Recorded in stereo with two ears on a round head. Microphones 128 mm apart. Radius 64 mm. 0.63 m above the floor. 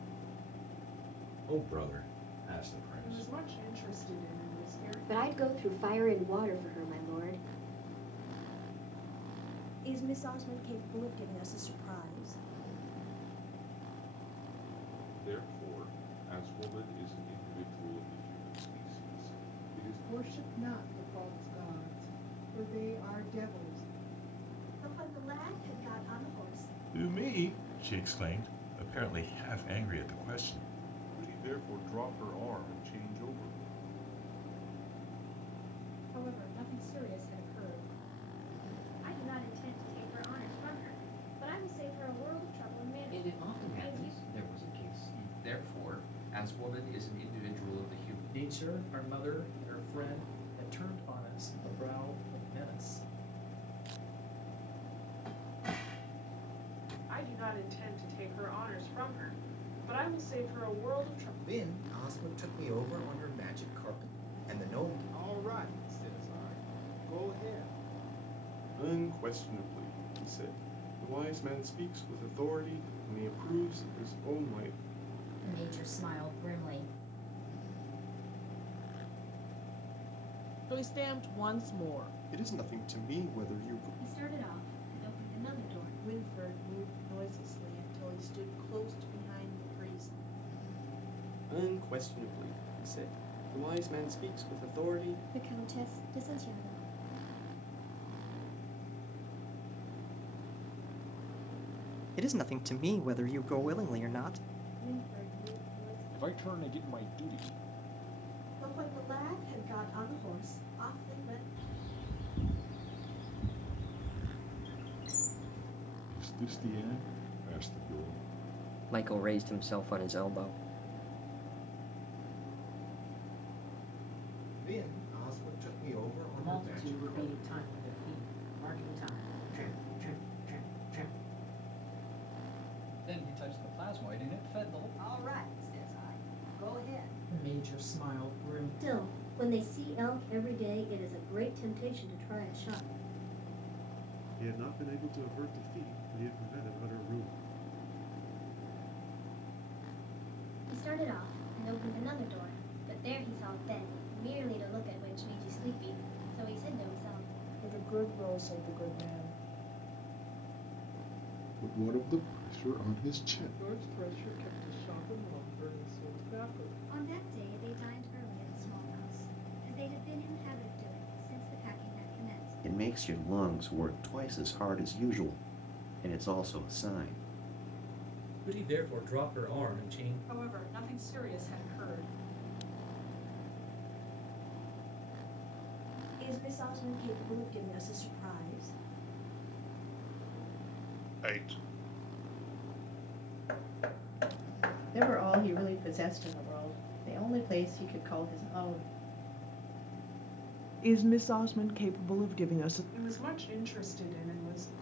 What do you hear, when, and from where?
1.5 s a man speaking: 30° right (ahead or behind), 1.6 m; by 4.0 s 10° right (ahead or behind), 4 m
3.0 s a woman speaking: 5° right (ahead or behind), 3.5 m
5.1 s a woman speaking: 20° right (ahead or behind), 1.9 m
9.8 s a woman speaking: 20° left (ahead or behind), 1.5 m
15.2 s a man speaking: 45° left (ahead or behind), 1.8 m
20.1 s a woman speaking: 15° right (ahead or behind), 3.5 m
24.8 s a woman speaking: 35° right (ahead or behind), 5 m
26.9 s a man speaking: 15° left (ahead or behind), 1.1 m
31.2 s a man speaking: 15° left (ahead or behind), 1.2 m
36.1 s a woman speaking: 65° left (ahead or behind), 1.9 m
39.0 s a woman speaking: 60° left (ahead or behind), 1.4 m
43.1 s a man speaking: 55° left (ahead or behind), 1.5 m
45.4 s a man speaking: 70° left (ahead or behind), 3.5 m
48.3 s a man speaking: 75° left (ahead or behind), 2.5 m
55.2 s a cupboard door: 5° left (ahead or behind), 0.7 m
57.1 s a woman speaking: 15° right (ahead or behind), 4.5 m
61.4 s a man speaking: 25° right (ahead or behind), 2.5 m
65.1 s a man speaking: 20° right (ahead or behind), 1.6 m
68.8 s a man speaking: 10° right (ahead or behind), 1.8 m
75.4 s a woman speaking: 20° right (ahead or behind), 4.5 m
80.7 s a woman speaking: 30° left (ahead or behind), 0.6 m
82.3 s a man speaking: 45° left (ahead or behind), 1.0 m
84.0 s a woman speaking: 35° right (ahead or behind), 5 m
86.0 s a woman speaking: centre (ahead or behind), 2.5 m
91.5 s a man speaking: 30° right (ahead or behind), 1.3 m
95.3 s a woman speaking: 40° right (ahead or behind), 0.8 m
102.2 s a man speaking: centre (ahead or behind), 0.5 m
104.8 s a woman speaking: 10° right (ahead or behind), 4.5 m
106.1 s a man speaking: 35° left (ahead or behind), 0.7 m
108.6 s a woman speaking: 35° right (ahead or behind), 4.5 m
111.6 s a bird: 60° left (ahead or behind), 1.3 m
116.1 s a man speaking: 5° right (ahead or behind), 0.5 m
118.9 s a man speaking: 10° left (ahead or behind), 0.6 m
124.6 s a man speaking: 75° left (ahead or behind), 2 m
126.4 s a man speaking: 30° right (ahead or behind), 5 m
133.1 s a man speaking: centre (ahead or behind), 3.5 m
135.0 s a man speaking: 15° right (ahead or behind), 4 m
137.3 s a woman speaking: 20° right (ahead or behind), 4.5 m
138.8 s a woman speaking: 20° right (ahead or behind), 2 m
144.4 s a man speaking: 55° right (ahead or behind), 1.2 m
150.7 s a woman speaking: 30° right (ahead or behind), 4 m
157.6 s a woman speaking: 15° left (ahead or behind), 1.4 m
161.6 s a man speaking: 30° left (ahead or behind), 0.8 m
163.6 s a woman speaking: 65° left (ahead or behind), 1.6 m
166.9 s a woman speaking: 40° right (ahead or behind), 4.5 m
172.6 s a man speaking: 10° left (ahead or behind), 1.1 m
178.5 s a man speaking: 50° right (ahead or behind), 2.5 m
180.3 s a woman speaking: 10° right (ahead or behind), 6 m
186.2 s a woman speaking: 10° right (ahead or behind), 4 m
191.2 s a man speaking: centre (ahead or behind), 0.9 m
193.5 s hammering: 80° left, 1.2 m
194.9 s a woman speaking: 20° left (ahead or behind), 3 m
200.8 s a woman speaking: 10° left (ahead or behind), 0.5 m
202.9 s a woman speaking: centre (ahead or behind), 4.5 m